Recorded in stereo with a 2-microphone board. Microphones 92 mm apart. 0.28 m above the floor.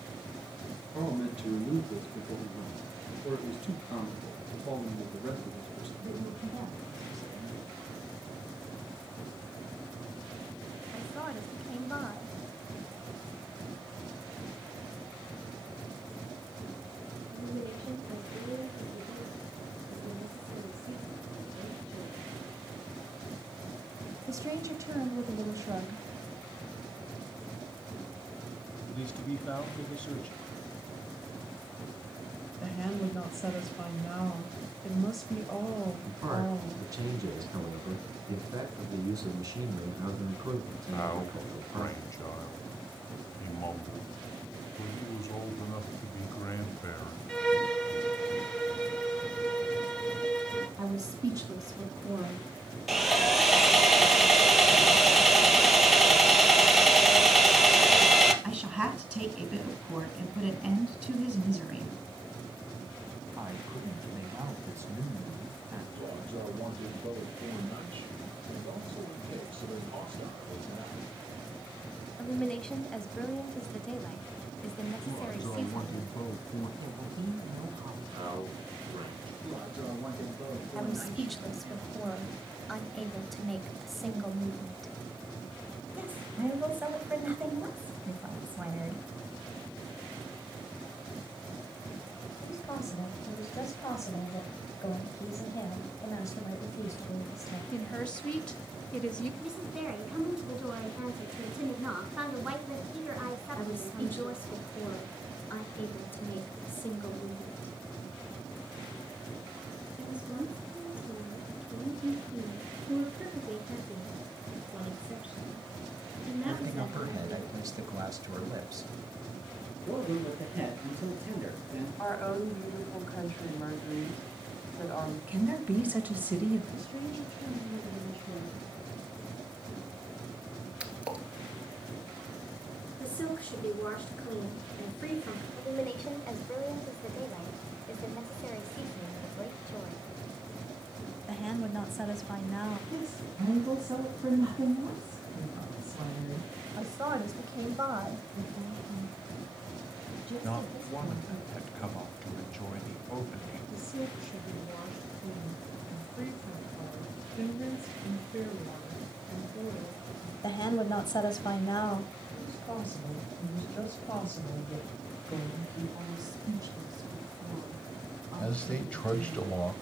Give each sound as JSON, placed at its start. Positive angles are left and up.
{"t": 0.9, "sound": "a man speaking", "side_deg": -15, "distance_m": 4.5}
{"t": 6.0, "sound": "a woman speaking", "side_deg": -40, "distance_m": 2.0}
{"t": 10.9, "sound": "a woman speaking", "side_deg": 5, "distance_m": 1.2}
{"t": 17.3, "sound": "a woman speaking", "side_deg": -45, "distance_m": 4.0}
{"t": 24.3, "sound": "a woman speaking", "side_deg": -35, "distance_m": 1.9}
{"t": 28.9, "sound": "a man speaking", "side_deg": 15, "distance_m": 1.0}
{"t": 32.6, "sound": "a woman speaking", "side_deg": 0, "distance_m": 1.2}
{"t": 36.0, "sound": "a man speaking", "side_deg": -40, "distance_m": 3.0}
{"t": 40.9, "sound": "a man speaking", "side_deg": 35, "distance_m": 1.0}
{"t": 47.3, "sound": "a violin", "side_deg": 0, "distance_m": 1.2}
{"t": 50.8, "sound": "a woman speaking", "side_deg": -40, "distance_m": 3.5}
{"t": 52.9, "sound": "sawing", "side_deg": 0, "distance_m": 1.3}
{"t": 58.4, "sound": "a woman speaking", "side_deg": -15, "distance_m": 3.0}
{"t": 63.4, "sound": "a man speaking", "side_deg": -30, "distance_m": 1.8}
{"t": 65.9, "sound": "a man speaking", "side_deg": -70, "distance_m": 7.0}
{"t": 72.2, "sound": "a woman speaking", "side_deg": 5, "distance_m": 1.4}
{"t": 75.0, "sound": "a man speaking", "side_deg": 45, "distance_m": 1.9}
{"t": 76.8, "sound": "a woman speaking", "side_deg": -55, "distance_m": 1.9}
{"t": 78.1, "sound": "a man speaking", "side_deg": -60, "distance_m": 3.5}
{"t": 79.4, "sound": "a man speaking", "side_deg": -15, "distance_m": 3.5}
{"t": 80.8, "sound": "a woman speaking", "side_deg": 0, "distance_m": 1.2}
{"t": 86.0, "sound": "a woman speaking", "side_deg": -20, "distance_m": 1.8}
{"t": 92.4, "sound": "a woman speaking", "side_deg": 35, "distance_m": 1.9}
{"t": 97.7, "sound": "a woman speaking", "side_deg": 10, "distance_m": 1.0}
{"t": 99.4, "sound": "a woman speaking", "side_deg": -10, "distance_m": 3.5}
{"t": 103.6, "sound": "a woman speaking", "side_deg": 25, "distance_m": 3.0}
{"t": 110.0, "sound": "a woman speaking", "side_deg": -15, "distance_m": 4.5}
{"t": 116.5, "sound": "a man speaking", "side_deg": -40, "distance_m": 1.9}
{"t": 119.9, "sound": "a man speaking", "side_deg": -25, "distance_m": 4.5}
{"t": 122.0, "sound": "a woman speaking", "side_deg": 20, "distance_m": 2.0}
{"t": 125.3, "sound": "a woman speaking", "side_deg": -20, "distance_m": 1.6}
{"t": 126.7, "sound": "a woman speaking", "side_deg": -80, "distance_m": 6.5}
{"t": 130.8, "sound": "a splash", "side_deg": -10, "distance_m": 1.4}
{"t": 133.0, "sound": "a woman speaking", "side_deg": 15, "distance_m": 4.0}
{"t": 135.6, "sound": "a woman speaking", "side_deg": 10, "distance_m": 1.2}
{"t": 141.3, "sound": "a woman speaking", "side_deg": 0, "distance_m": 1.5}
{"t": 142.9, "sound": "a woman speaking", "side_deg": -45, "distance_m": 3.0}
{"t": 146.8, "sound": "a woman speaking", "side_deg": -40, "distance_m": 1.2}
{"t": 148.3, "sound": "a woman speaking", "side_deg": -70, "distance_m": 6.0}
{"t": 150.4, "sound": "a man speaking", "side_deg": 0, "distance_m": 1.9}
{"t": 153.7, "sound": "a woman speaking", "side_deg": -5, "distance_m": 4.5}
{"t": 160.4, "sound": "a woman speaking", "side_deg": 45, "distance_m": 1.2}
{"t": 162.3, "sound": "a woman speaking", "side_deg": 20, "distance_m": 1.7}
{"t": 165.9, "sound": "a woman speaking", "side_deg": -45, "distance_m": 2.5}
{"t": 168.4, "sound": "a man speaking", "side_deg": 15, "distance_m": 1.4}